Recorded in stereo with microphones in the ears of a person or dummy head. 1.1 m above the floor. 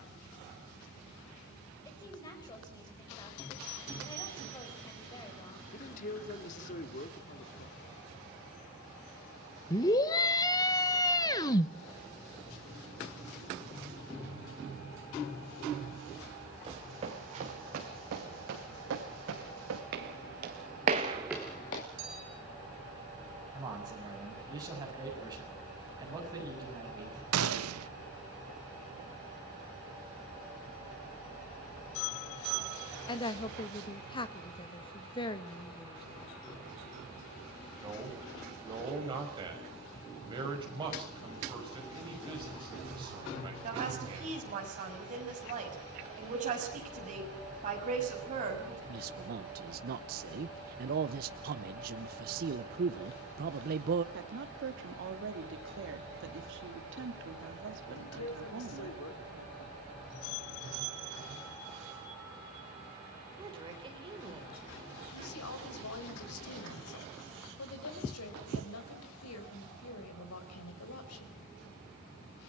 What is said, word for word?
It seems natural to me to think about them, but I don't suppose it can be very wrong. But entails unnecessary work upon the part. Come on, said Merlin, ye shall have great worship. And what will ye do my faith? And I hope they will be happy together for very many years. No, no, not that. Marriage must come first in any business of this sort. Thou hast appeased my son within this light, in which I speak to thee, by grace of her who... Miss Beaumont is not silly, and all this homage and facile approval probably bore... Had not Bertram already declared that if she would tend to her husband and her home... Frederick in England! You see all these volumes of students, for they demonstrate that we have nothing to fear from the fury of a volcanic eruption.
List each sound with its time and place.
1.9 s a woman speaking: 20° left (ahead or behind), 5.5 m
5.7 s a man speaking: 45° left (ahead or behind), 2 m
9.7 s a scream: 20° left (ahead or behind), 1.2 m
16.7 s running footsteps: 25° right (ahead or behind), 4 m; by 19.8 s 70° right (ahead or behind), 5.5 m
19.9 s footsteps: 45° right (ahead or behind), 1.7 m; by 21.8 s 25° left (ahead or behind), 1.1 m
22.0 s a bell: 55° right (ahead or behind), 10 m
23.5 s a man speaking: 20° right (ahead or behind), 7.5 m
27.3 s a gunshot: 90° right, 0.9 m
33.1 s a woman speaking: 25° left (ahead or behind), 1.6 m
37.8 s a man speaking: 20° right (ahead or behind), 6.5 m
43.6 s a woman speaking: 35° right (ahead or behind), 6 m
48.9 s a man speaking: 50° right (ahead or behind), 0.9 m
54.1 s a woman speaking: 65° right (ahead or behind), 2.5 m
57.9 s a man speaking: 80° left, 3.5 m
63.4 s a woman speaking: 25° right (ahead or behind), 4 m
65.1 s a woman speaking: 85° left, 4.5 m